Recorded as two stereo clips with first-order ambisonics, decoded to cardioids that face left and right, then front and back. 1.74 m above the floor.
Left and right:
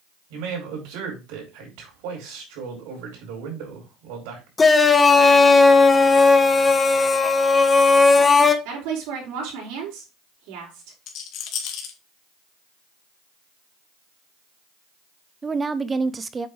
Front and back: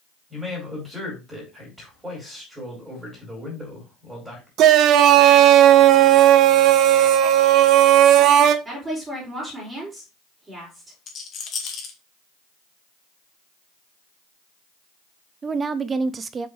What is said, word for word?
You may have observed that I twice strolled over to the window while Doctor Got a place where I can wash my hands? He asked. You were now beginning to skip.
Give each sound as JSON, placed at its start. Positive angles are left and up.
{"t": 0.3, "sound": "a man speaking", "azimuth_deg": -95, "distance_m": 4.5}
{"t": 4.6, "sound": "a shout", "azimuth_deg": 160, "distance_m": 0.9}
{"t": 8.7, "sound": "a woman speaking", "azimuth_deg": -100, "distance_m": 4.5}
{"t": 11.1, "sound": "a rattle", "azimuth_deg": 55, "distance_m": 2.0}
{"t": 15.4, "sound": "a woman speaking", "azimuth_deg": -140, "distance_m": 0.5}